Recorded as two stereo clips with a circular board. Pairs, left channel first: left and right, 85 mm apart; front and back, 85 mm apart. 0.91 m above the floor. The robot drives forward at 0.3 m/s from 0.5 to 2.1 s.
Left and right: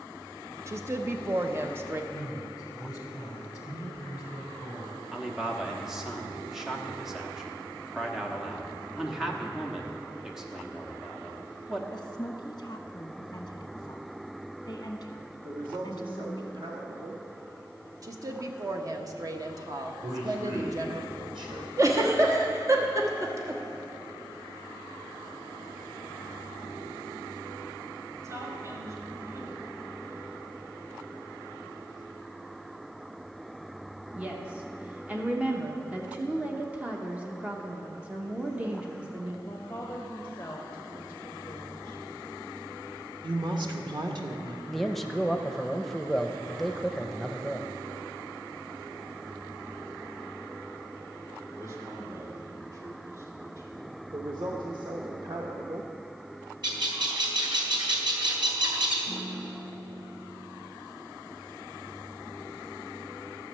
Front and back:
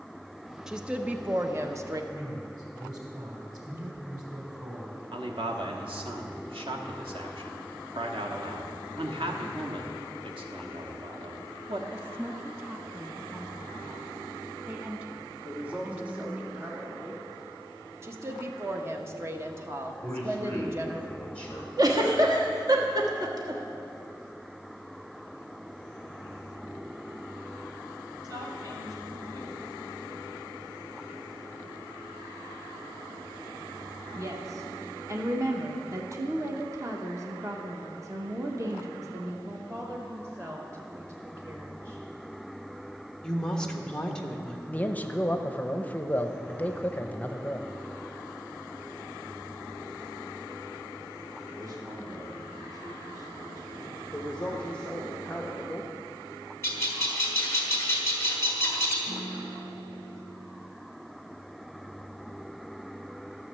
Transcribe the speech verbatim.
She stood before him straight. Movement, horsepower, teeming into their core. Ali Baba and his son, shocked at this action, cried out aloud. "Unhappy woman," exclaimed Ali Baba. "What a smoky tap room behind the house." They entered. The result is undeniable. She stood before him straight and tall, splendid in general. Yes, and remember that two-legged tigers and crocodiles are more dangerous than the All-Father himself took into the carriage. You must reply to her. In the end, she grew up of her own free will, a day quicker than other girl. This conduct in future supports you. The result is undeniable.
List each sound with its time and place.
0.7 s a woman speaking: 100° right, 0.6 m; by 2.0 s 145° right, 0.7 m
2.1 s a man speaking: 140° left, 3 m
5.1 s a man speaking: 175° right, 1.2 m
11.9 s a woman speaking: 115° left, 1.1 m
15.4 s a woman speaking: 110° right, 1.3 m
18.0 s a woman speaking: 130° right, 1.0 m
20.0 s a man speaking: 75° right, 3 m
21.8 s a giggle: 140° right, 1.2 m
28.2 s a woman speaking: 145° right, 2.5 m
34.1 s a woman speaking: 155° right, 0.9 m
39.4 s a woman speaking: 145° left, 1.0 m
43.2 s a woman speaking: 80° right, 1.1 m
44.7 s a man speaking: 5° left, 0.6 m
51.5 s a man speaking: 140° right, 2.5 m
54.1 s a woman speaking: 75° right, 0.9 m
56.6 s a bird: 60° right, 1.9 m
59.1 s a piano: 55° right, 4 m